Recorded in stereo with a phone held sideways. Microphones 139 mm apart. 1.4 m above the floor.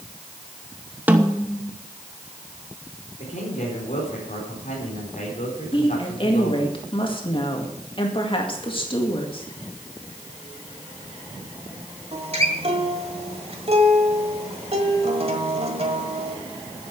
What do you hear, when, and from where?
1.1 s a snare drum: 10° right (ahead or behind), 1.1 m
3.2 s a man speaking: 65° left (ahead or behind), 4.5 m
5.7 s a woman speaking: 40° left (ahead or behind), 2 m
12.1 s a guitar: 45° right (ahead or behind), 1.6 m